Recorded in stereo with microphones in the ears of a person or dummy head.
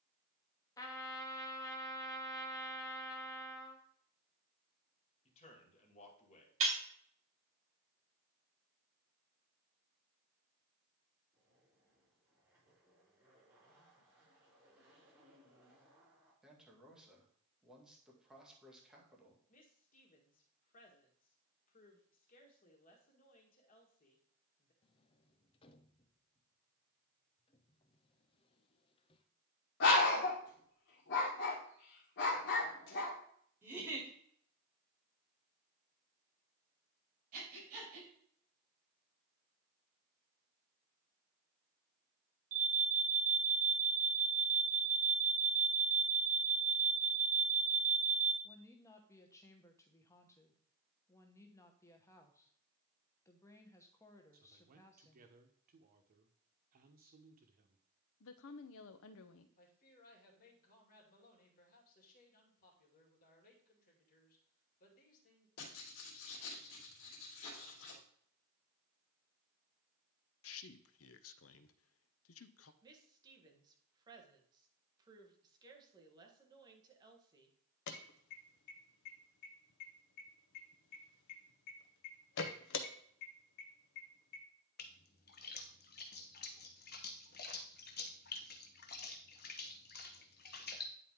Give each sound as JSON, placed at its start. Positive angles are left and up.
{"t": 0.8, "sound": "a trumpet", "side_deg": 20, "distance_m": 1.0}
{"t": 5.2, "sound": "a man speaking", "side_deg": 35, "distance_m": 1.9}
{"t": 6.6, "sound": "breaking glass", "side_deg": -40, "distance_m": 3.0}
{"t": 11.3, "sound": "a zipper", "side_deg": -10, "distance_m": 4.0}
{"t": 16.4, "sound": "a man speaking", "side_deg": -5, "distance_m": 2.0}
{"t": 19.5, "sound": "a woman speaking", "side_deg": 45, "distance_m": 1.4}
{"t": 24.8, "sound": "a sliding door", "side_deg": 30, "distance_m": 0.6}
{"t": 29.8, "sound": "a dog barking", "side_deg": 55, "distance_m": 1.5}
{"t": 33.6, "sound": "a giggle", "side_deg": -15, "distance_m": 3.0}
{"t": 37.3, "sound": "breathing", "side_deg": -50, "distance_m": 5.0}
{"t": 42.5, "sound": "an alarm", "side_deg": -75, "distance_m": 0.8}
{"t": 48.4, "sound": "a woman speaking", "side_deg": 20, "distance_m": 0.9}
{"t": 54.3, "sound": "a man speaking", "side_deg": -45, "distance_m": 0.9}
{"t": 58.2, "sound": "a woman speaking", "side_deg": 70, "distance_m": 0.7}
{"t": 59.6, "sound": "a man speaking", "side_deg": 45, "distance_m": 2.5}
{"t": 65.6, "sound": "writing", "side_deg": 75, "distance_m": 2.5}
{"t": 70.4, "sound": "a man speaking", "side_deg": 70, "distance_m": 0.6}
{"t": 72.8, "sound": "a woman speaking", "side_deg": -20, "distance_m": 1.5}
{"t": 77.9, "sound": "an alarm", "side_deg": 65, "distance_m": 0.7}
{"t": 84.8, "sound": "a splash", "side_deg": 50, "distance_m": 0.8}